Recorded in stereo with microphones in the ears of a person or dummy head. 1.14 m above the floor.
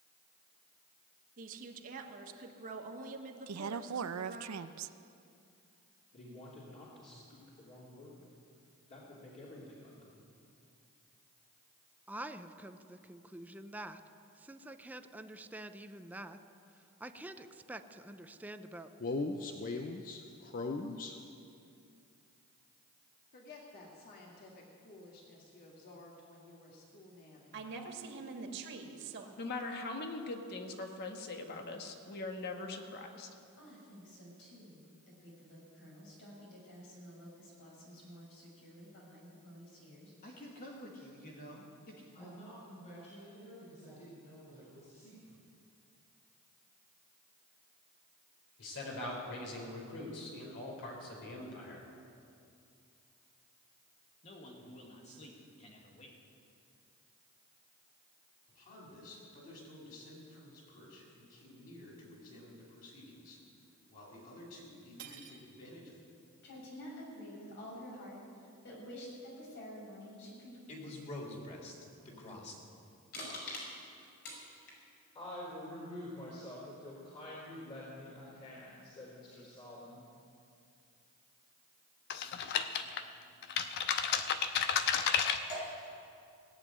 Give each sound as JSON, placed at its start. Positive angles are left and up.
{"t": 1.4, "sound": "a woman speaking", "side_deg": -45, "distance_m": 1.7}
{"t": 3.5, "sound": "a woman speaking", "side_deg": -70, "distance_m": 0.6}
{"t": 6.1, "sound": "a man speaking", "side_deg": 40, "distance_m": 3.0}
{"t": 12.1, "sound": "a woman speaking", "side_deg": -5, "distance_m": 0.7}
{"t": 19.0, "sound": "a man speaking", "side_deg": 50, "distance_m": 0.8}
{"t": 23.3, "sound": "a woman speaking", "side_deg": 60, "distance_m": 2.0}
{"t": 27.5, "sound": "a woman speaking", "side_deg": -60, "distance_m": 2.0}
{"t": 29.4, "sound": "a woman speaking", "side_deg": 65, "distance_m": 1.7}
{"t": 33.6, "sound": "a woman speaking", "side_deg": 85, "distance_m": 6.0}
{"t": 40.2, "sound": "a man speaking", "side_deg": 45, "distance_m": 2.5}
{"t": 42.1, "sound": "a woman speaking", "side_deg": 40, "distance_m": 6.5}
{"t": 48.6, "sound": "a man speaking", "side_deg": 75, "distance_m": 4.5}
{"t": 54.2, "sound": "a man speaking", "side_deg": 35, "distance_m": 2.0}
{"t": 58.5, "sound": "a man speaking", "side_deg": 55, "distance_m": 6.5}
{"t": 65.0, "sound": "cutlery clinking", "side_deg": -60, "distance_m": 1.2}
{"t": 66.4, "sound": "a woman speaking", "side_deg": 70, "distance_m": 6.5}
{"t": 70.7, "sound": "a man speaking", "side_deg": 45, "distance_m": 4.0}
{"t": 73.1, "sound": "crushing", "side_deg": 60, "distance_m": 5.5}
{"t": 75.2, "sound": "a woman speaking", "side_deg": 35, "distance_m": 4.0}
{"t": 82.1, "sound": "typing on a keyboard", "side_deg": 60, "distance_m": 0.8}
{"t": 85.5, "sound": "dripping", "side_deg": 85, "distance_m": 5.0}